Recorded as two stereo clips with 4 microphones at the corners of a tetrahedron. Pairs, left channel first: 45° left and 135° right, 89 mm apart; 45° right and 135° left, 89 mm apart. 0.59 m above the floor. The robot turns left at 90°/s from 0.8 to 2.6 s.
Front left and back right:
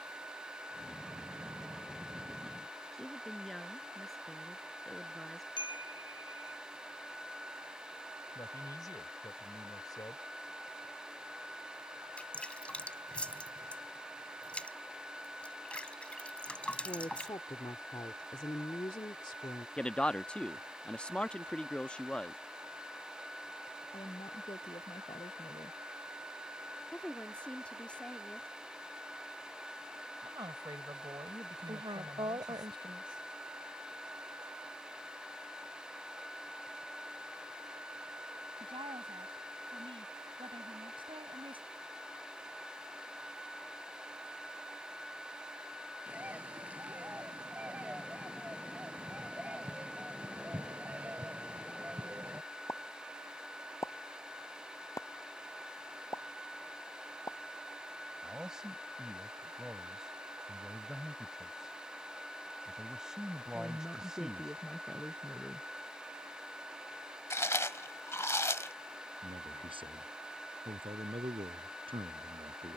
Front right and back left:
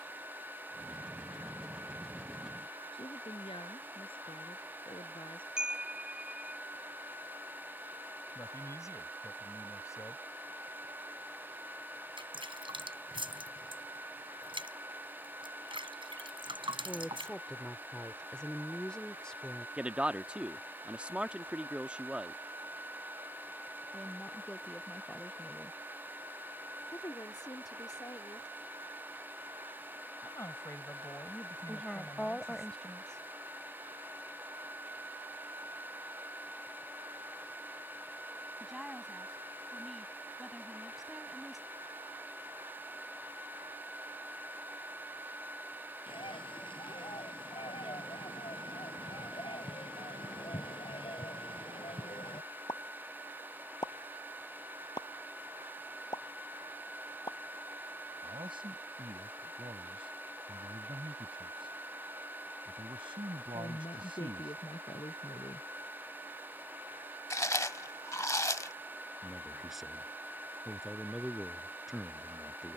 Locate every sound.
2.9 s a woman speaking: 45° right
5.6 s a chime: 55° left
8.3 s a man speaking: 5° left
12.2 s dripping: 120° left
16.9 s a woman speaking: 35° left
19.8 s a man speaking: 95° left
23.9 s a woman speaking: 30° left
26.9 s a woman speaking: 25° right
30.2 s a woman speaking: 95° right
31.7 s a woman speaking: 125° right
38.6 s a woman speaking: 135° right
46.1 s a bird: 60° right
52.7 s a pop: 10° right
58.2 s a man speaking: 140° left
63.5 s a woman speaking: 30° right
67.3 s chewing: straight ahead
69.2 s a man speaking: 135° right